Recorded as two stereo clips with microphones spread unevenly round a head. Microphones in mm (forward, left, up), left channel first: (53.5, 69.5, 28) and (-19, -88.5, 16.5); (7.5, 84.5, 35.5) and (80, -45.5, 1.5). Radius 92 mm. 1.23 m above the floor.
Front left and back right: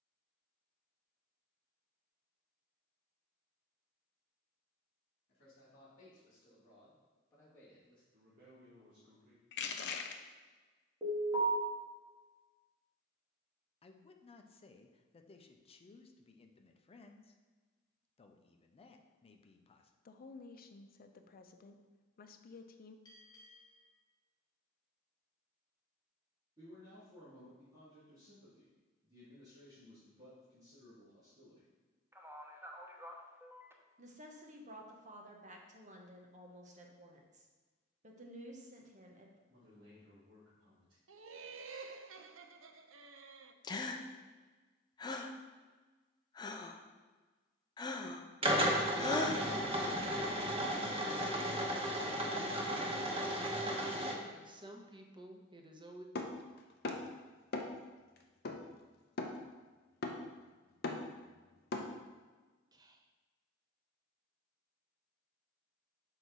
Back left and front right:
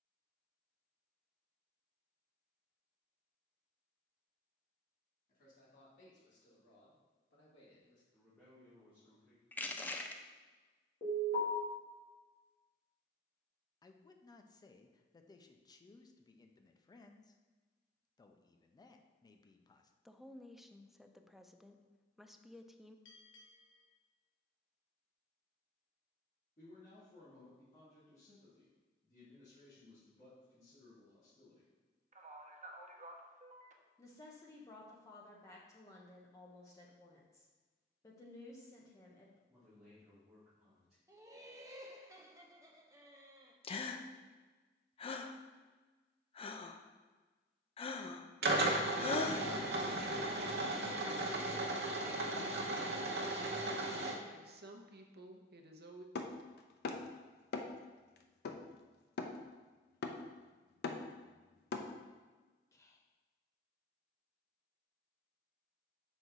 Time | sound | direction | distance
5.3 | a man speaking | 100° left | 2.5 m
8.1 | a man speaking | 160° right | 1.3 m
9.5 | crushing | 45° left | 0.6 m
11.0 | an alarm | 175° left | 2 m
13.8 | a man speaking | 55° left | 0.6 m
20.1 | a woman speaking | 25° left | 0.5 m
23.1 | a bell | 135° left | 0.8 m
26.6 | a man speaking | 175° left | 2.5 m
32.1 | a man speaking | 40° right | 1.0 m
34.0 | a woman speaking | 165° right | 1.0 m
39.5 | a man speaking | 150° right | 2.5 m
41.1 | laughter | 135° right | 0.6 m
43.6 | a gasp | 100° left | 0.5 m
48.4 | a drill | 55° right | 0.9 m
54.2 | a woman speaking | 50° right | 0.8 m
56.1 | hammering | 105° left | 0.7 m
62.7 | whispering | 165° right | 0.6 m